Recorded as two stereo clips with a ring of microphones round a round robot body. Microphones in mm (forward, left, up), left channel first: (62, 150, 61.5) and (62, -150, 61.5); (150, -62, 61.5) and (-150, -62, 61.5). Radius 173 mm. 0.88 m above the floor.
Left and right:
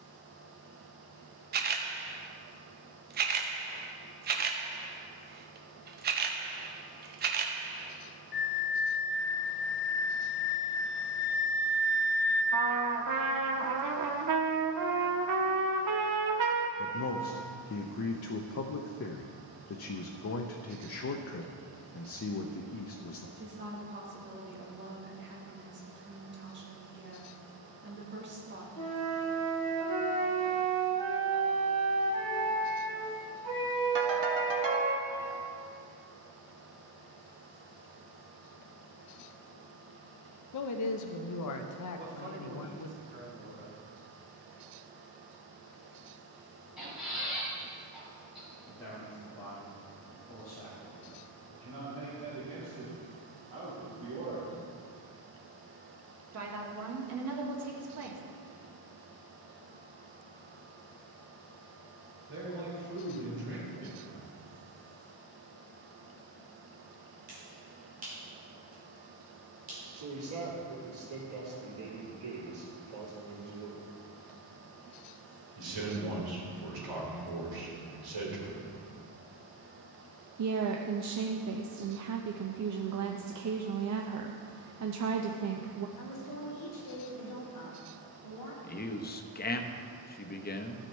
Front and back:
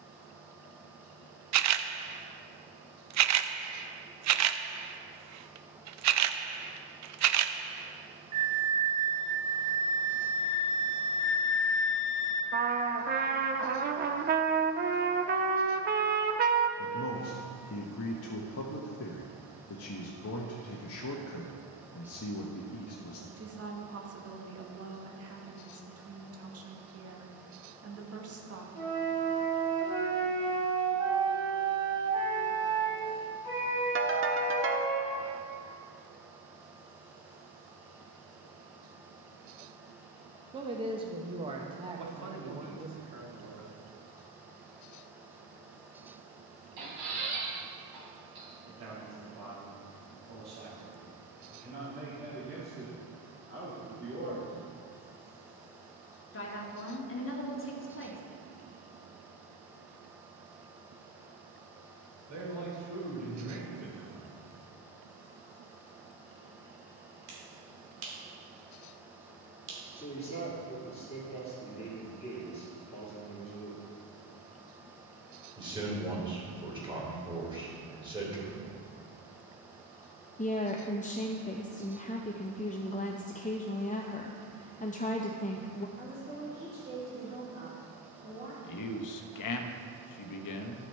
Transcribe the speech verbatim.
At most, he agreed to a public theory that she was going to take a short trip and see what the East was. It is like a possibility of love and happiness between touched me here, and the first thought that So it is when you are attacked by anyone. Down to the bottom, full shackle. Cannot make head against it. I will put the order. Drive out one, and another will take its place. They're like food and drink in time. So he sat with steadfastly vacant gaze, pausing in his work. He said once, before starting the horse, he said to her, Pierre, in shamefaced and happy confusion, glanced occasionally at her, and tried to think what I was going each day to the hilltop. You scamp, she began.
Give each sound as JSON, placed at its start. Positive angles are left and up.
{"t": 1.5, "sound": "a camera shutter", "azimuth_deg": -150, "distance_m": 0.6}
{"t": 8.3, "sound": "a flute", "azimuth_deg": 145, "distance_m": 0.6}
{"t": 12.5, "sound": "a trumpet", "azimuth_deg": -120, "distance_m": 0.5}
{"t": 16.8, "sound": "a man speaking", "azimuth_deg": 45, "distance_m": 0.7}
{"t": 23.4, "sound": "a woman speaking", "azimuth_deg": -145, "distance_m": 1.6}
{"t": 28.8, "sound": "a flute", "azimuth_deg": -105, "distance_m": 2.5}
{"t": 34.0, "sound": "a ringtone", "azimuth_deg": -130, "distance_m": 1.1}
{"t": 40.5, "sound": "a man speaking", "azimuth_deg": 110, "distance_m": 0.7}
{"t": 42.0, "sound": "a man speaking", "azimuth_deg": -150, "distance_m": 1.8}
{"t": 46.8, "sound": "a squeak", "azimuth_deg": 180, "distance_m": 3.0}
{"t": 48.7, "sound": "a man speaking", "azimuth_deg": 170, "distance_m": 2.5}
{"t": 51.5, "sound": "a man speaking", "azimuth_deg": -120, "distance_m": 2.5}
{"t": 56.3, "sound": "a woman speaking", "azimuth_deg": -50, "distance_m": 1.8}
{"t": 62.3, "sound": "a man speaking", "azimuth_deg": -150, "distance_m": 4.0}
{"t": 67.3, "sound": "a finger snap", "azimuth_deg": -155, "distance_m": 2.5}
{"t": 70.0, "sound": "a man speaking", "azimuth_deg": -70, "distance_m": 3.0}
{"t": 75.6, "sound": "a man speaking", "azimuth_deg": -105, "distance_m": 3.5}
{"t": 80.4, "sound": "a woman speaking", "azimuth_deg": -65, "distance_m": 0.7}
{"t": 86.0, "sound": "a woman speaking", "azimuth_deg": 105, "distance_m": 2.5}
{"t": 88.6, "sound": "a man speaking", "azimuth_deg": 30, "distance_m": 0.8}